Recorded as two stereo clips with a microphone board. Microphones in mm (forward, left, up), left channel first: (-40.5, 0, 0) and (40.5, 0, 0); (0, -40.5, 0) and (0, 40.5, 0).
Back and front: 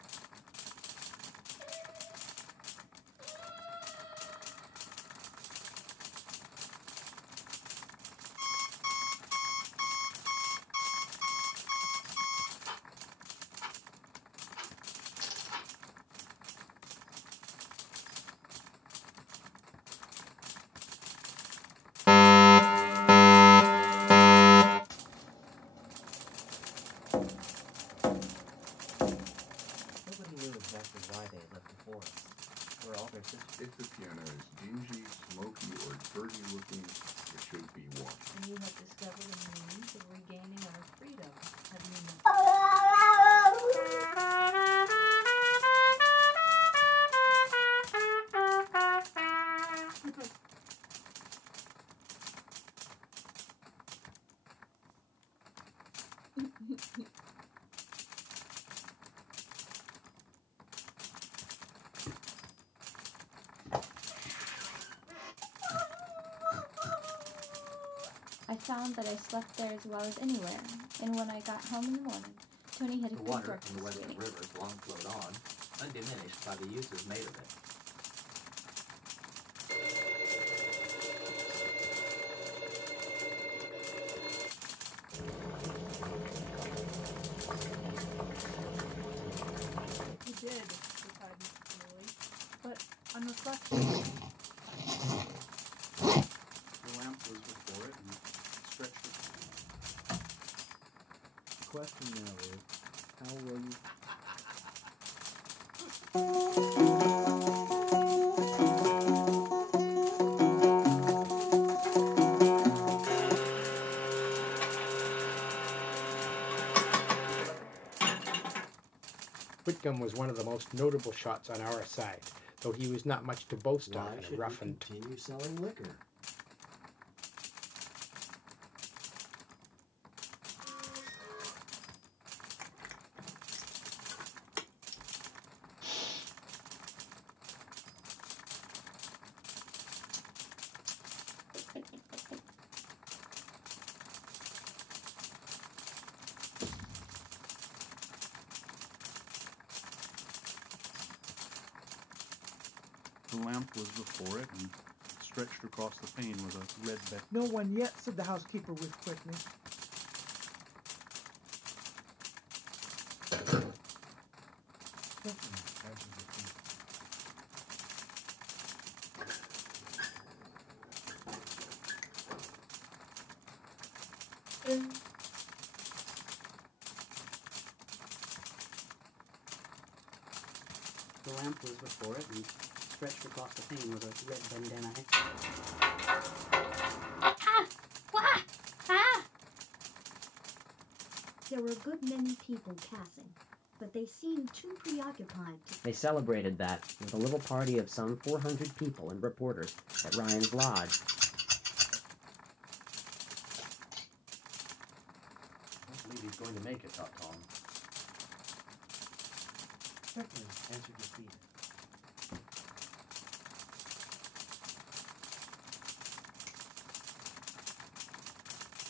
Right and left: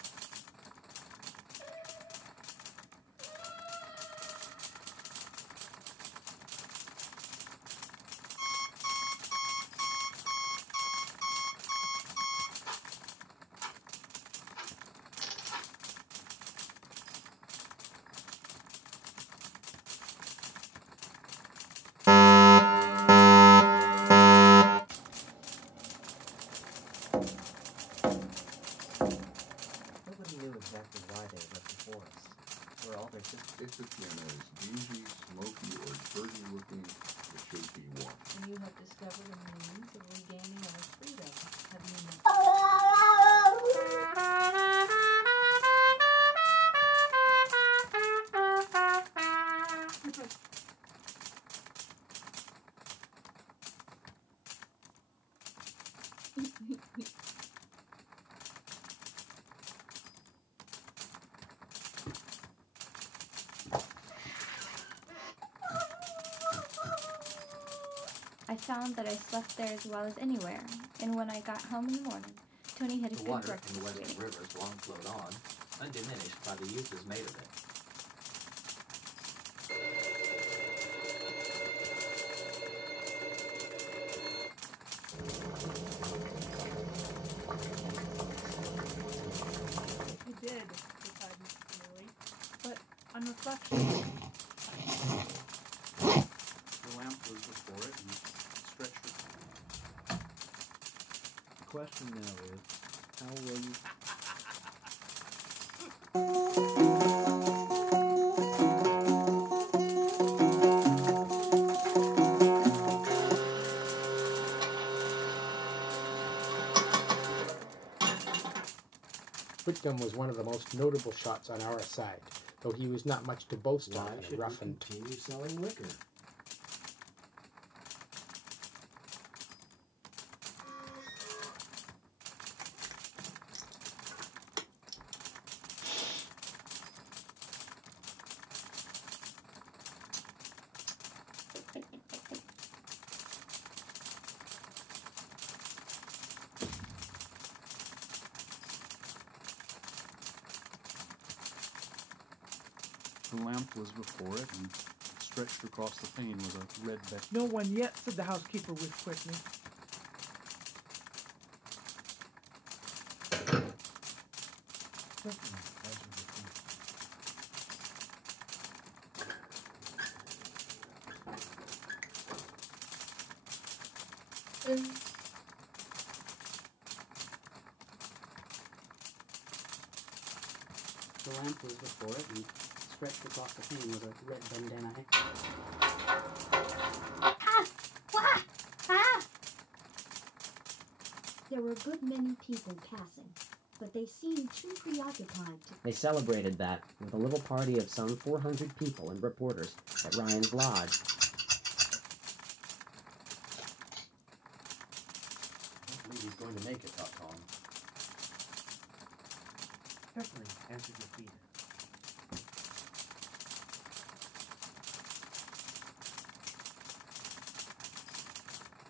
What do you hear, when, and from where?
1.6 s singing: 40° right, 3.5 m
8.4 s an alarm clock: 55° right, 1.7 m
12.7 s ticking: 50° right, 3 m
15.2 s a dropped coin: 20° right, 1.9 m
22.1 s a fire alarm: 65° left, 1.1 m
24.9 s tapping: 155° left, 1.2 m
30.1 s a man speaking: 60° right, 1.8 m
33.6 s a man speaking: 80° left, 1.0 m
38.3 s a woman speaking: 60° right, 1.8 m
42.2 s a scream: 110° right, 0.6 m
43.7 s a trumpet: 125° left, 1.2 m
50.0 s a giggle: 40° right, 1.7 m
56.4 s laughter: 15° right, 0.8 m
62.1 s a thud: 70° right, 1.3 m
64.1 s a cupboard door: 45° right, 3 m
65.4 s crying: 45° right, 2 m
68.5 s a woman speaking: 15° right, 0.9 m
73.2 s a man speaking: 55° right, 2.5 m
79.7 s a violin: 30° right, 2.5 m
85.1 s boiling: 120° left, 1.5 m
90.2 s a woman speaking: 35° right, 1.0 m
93.7 s a zipper: 35° left, 0.7 m
96.8 s a man speaking: 30° right, 1.4 m
99.2 s a sliding door: 10° left, 1.4 m
101.6 s a man speaking: 15° right, 0.6 m
103.8 s laughter: straight ahead, 1.0 m
106.1 s a guitar: 135° left, 0.7 m
113.1 s a blender: 110° left, 0.7 m
119.7 s a man speaking: 105° right, 0.6 m
123.9 s a man speaking: 35° right, 3.5 m
130.6 s a squeak: 40° right, 3.5 m
132.6 s crushing: 60° left, 0.8 m
135.8 s breathing: 35° right, 3 m
140.1 s ticking: 30° right, 2 m
141.5 s knocking: 40° right, 3 m
146.6 s a pop: 15° right, 0.6 m
153.3 s a man speaking: 65° left, 0.5 m
157.3 s a woman speaking: 30° left, 0.6 m
163.3 s dripping: 5° right, 0.6 m
165.2 s a man speaking: 65° right, 1.9 m
169.2 s a squeak: 45° left, 0.8 m
172.0 s a finger snap: 155° left, 0.5 m
174.6 s a violin: 110° left, 1.2 m
181.2 s a man speaking: 75° right, 0.8 m
185.1 s scissors: 105° left, 1.4 m
187.4 s a scream: 60° right, 0.7 m
191.5 s a woman speaking: 70° right, 1.9 m
195.8 s a man speaking: 105° left, 0.5 m
199.9 s scissors: 55° right, 2.5 m
203.5 s a camera shutter: 35° right, 2.5 m
205.8 s a man speaking: 110° left, 1.4 m
210.2 s a man speaking: 25° right, 1.8 m
212.3 s an explosion: 85° left, 1.0 m
216.5 s a finger snap: 60° right, 2 m